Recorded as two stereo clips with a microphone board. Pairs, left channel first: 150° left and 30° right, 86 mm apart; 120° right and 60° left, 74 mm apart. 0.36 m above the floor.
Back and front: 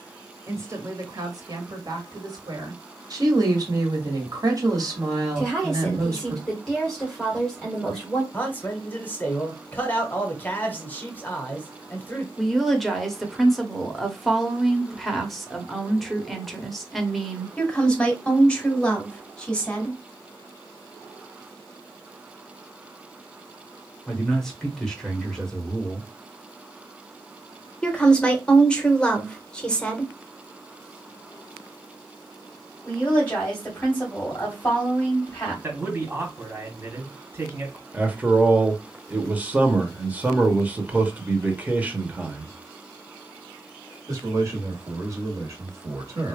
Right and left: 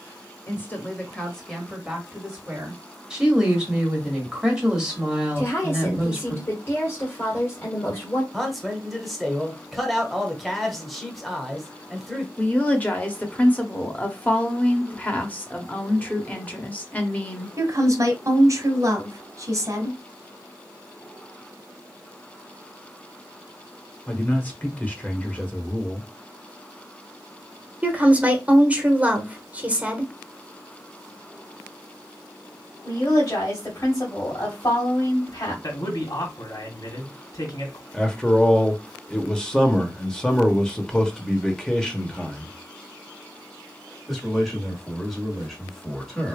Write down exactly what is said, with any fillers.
Instantly the crowd scampered back to the square. She leaves me with an incredulous smile. To Hyacinth, he seemed the dearest of fathers and the most one. Hans went into the stable, cut out all the calves and sheep's eyes, and threw. We eulogize the principle of following the paths of own true interest and mean. Here comes my own true love, she said. I do not speak to strangers as a rule. Here comes my own true love, she said. We eulogize the principle of following the path. That would be awkward, I admitted, taking it. After all, it was summer, and summer was supposed to be vacation time. This relation, therefore, is a relation for term.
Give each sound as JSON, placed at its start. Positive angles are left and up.
{"t": 0.5, "sound": "a woman speaking", "azimuth_deg": -75, "distance_m": 1.3}
{"t": 3.1, "sound": "a woman speaking", "azimuth_deg": -15, "distance_m": 1.6}
{"t": 5.3, "sound": "a woman speaking", "azimuth_deg": -130, "distance_m": 1.6}
{"t": 8.3, "sound": "a man speaking", "azimuth_deg": 150, "distance_m": 1.1}
{"t": 12.4, "sound": "a woman speaking", "azimuth_deg": -120, "distance_m": 0.8}
{"t": 17.6, "sound": "a woman speaking", "azimuth_deg": 75, "distance_m": 1.1}
{"t": 24.1, "sound": "a man speaking", "azimuth_deg": -135, "distance_m": 1.2}
{"t": 27.8, "sound": "a woman speaking", "azimuth_deg": 90, "distance_m": 0.9}
{"t": 32.9, "sound": "a woman speaking", "azimuth_deg": -145, "distance_m": 1.8}
{"t": 35.6, "sound": "a man speaking", "azimuth_deg": -90, "distance_m": 1.9}
{"t": 37.9, "sound": "a man speaking", "azimuth_deg": -55, "distance_m": 0.8}
{"t": 44.1, "sound": "a man speaking", "azimuth_deg": -35, "distance_m": 1.4}